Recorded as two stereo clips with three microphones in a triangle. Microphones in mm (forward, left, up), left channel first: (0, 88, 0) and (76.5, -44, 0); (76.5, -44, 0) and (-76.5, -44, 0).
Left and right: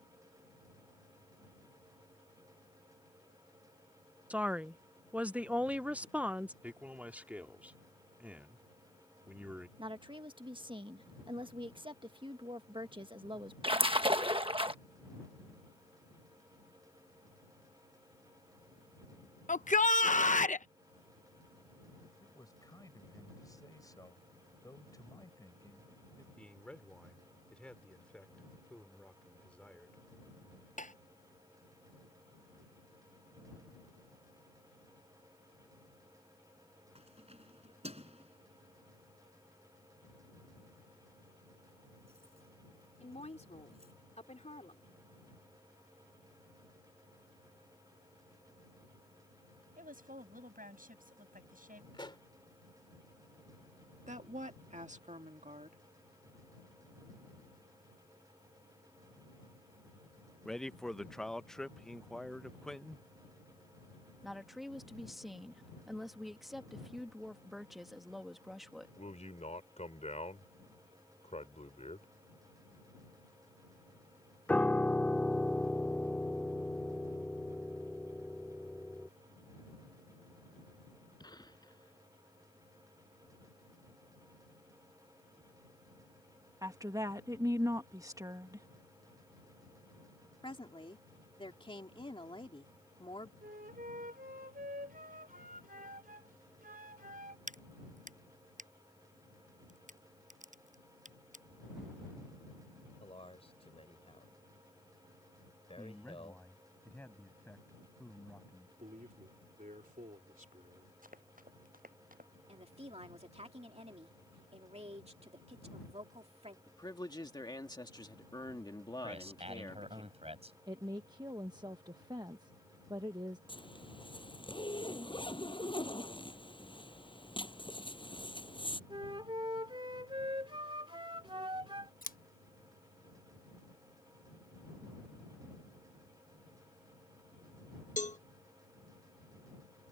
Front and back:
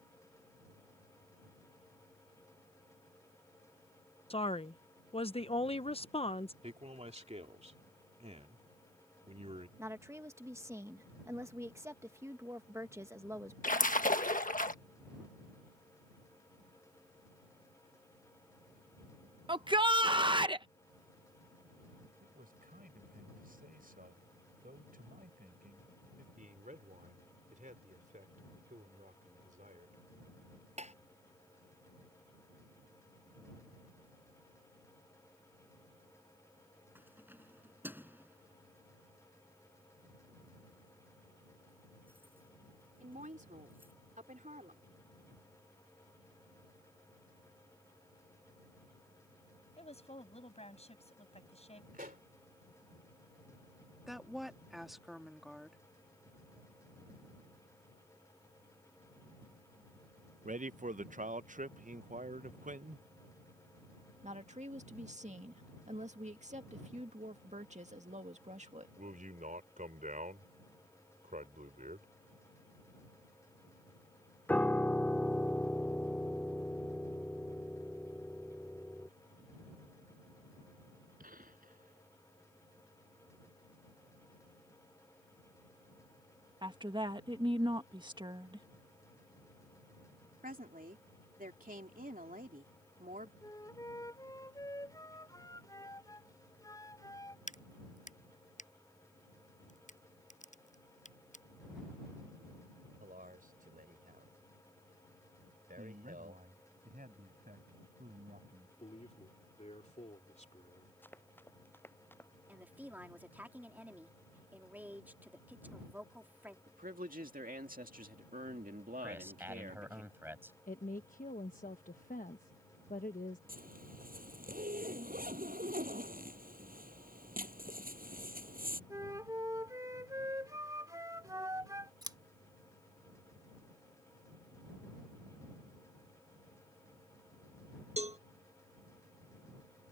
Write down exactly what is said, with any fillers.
Sorry, was the only response. Take one of my scales, and when you were... Not a tree was to be seen, unless we accept a few dwarf birches as low as... Oh, God! It was kind of him to say so, though to my thinking... It being red wine, it had the effect Phil and Rockland desired. In Moyne's room, up in Harlem. It was full of little brown ships that looked like the shape. That what? Asked Ermengarde. Ready for the trial trip? He inquired of Quentin. Not a tree was to be seen, unless we accept a few dwarf birches as low as brushwood. Will you not come down? Cried Bluebeard. After that, it need not be stirred. Presently, there came in a lady, more... Alarms to Lady Howard. Very red wine, it had the effect of fooling Rockland. Believe me, they are full of this spirit. And the feline was attacking an enemy, enraged to the pitch of vocal frenzy. Privileges their ancestors had earned in blood Chris and care. Her own threats. It may kill in self-defense, but it is...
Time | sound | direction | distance
4.3 | a woman speaking | 20° left | ?
6.6 | a man speaking | 140° right | ?
9.8 | a woman speaking | 110° right | ?
13.6 | a splash | 10° right | ?
19.5 | a shout | 130° left | ?
22.2 | a man speaking | 175° right | ?
26.4 | a man speaking | 160° right | ?
30.8 | tapping | 145° left | ?
37.0 | keys jangling | 105° right | ?
43.0 | a woman speaking | 155° left | ?
49.8 | a woman speaking | 45° right | ?
51.9 | a pop | 175° left | ?
54.1 | a woman speaking | 90° right | ?
60.5 | a man speaking | 155° right | ?
64.2 | a woman speaking | 150° right | ?
69.0 | a man speaking | 160° left | ?
74.5 | a piano | 55° left | ?
81.2 | a gunshot | straight behind | ?
86.6 | a woman speaking | 125° right | ?
90.4 | a woman speaking | 170° left | ?
93.4 | a flute | 65° right | ?
97.5 | a crack | 30° right | ?
103.0 | a man speaking | 165° left | ?
105.8 | a man speaking | 165° right | ?
108.8 | a man speaking | 40° right | ?
111.0 | running footsteps | 75° right | ?
112.5 | a woman speaking | 105° right | ?
116.7 | a man speaking | straight behind | ?
119.0 | a man speaking | 105° right | ?
120.7 | a woman speaking | straight ahead | ?
123.5 | a zipper | 175° left | ?
128.9 | a flute | 115° right | ?
132.0 | scissors | 115° left | ?
138.0 | a cowbell | 145° left | ?